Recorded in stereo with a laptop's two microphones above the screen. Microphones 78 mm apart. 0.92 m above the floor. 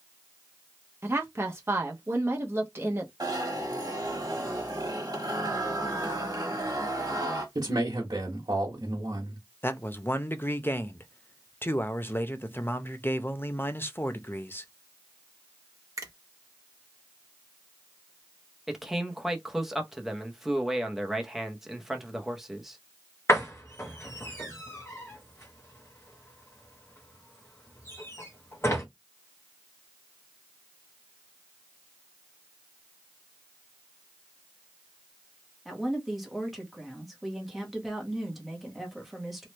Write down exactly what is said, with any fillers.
At half past five, one might have looked in at... It may have been all in one. That was one degree gained. Two hours later, the thermometer gave only minus four degrees. It came quite close up to them and flew away on their right hands in front of the horses. At one of these orchard grounds, we encamped about noon to make an effort for Mister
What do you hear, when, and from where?
1.0 s a woman speaking: 35° right (ahead or behind), 0.7 m
3.2 s a zipper: 65° right (ahead or behind), 1.2 m
7.5 s a man speaking: 55° right (ahead or behind), 1.1 m
9.6 s a man speaking: 30° left (ahead or behind), 0.6 m
16.0 s a finger snap: 45° right (ahead or behind), 0.6 m
18.7 s a man speaking: 5° right (ahead or behind), 0.5 m
23.3 s a door slam: 35° left (ahead or behind), 1.0 m
35.6 s a woman speaking: centre (ahead or behind), 1.0 m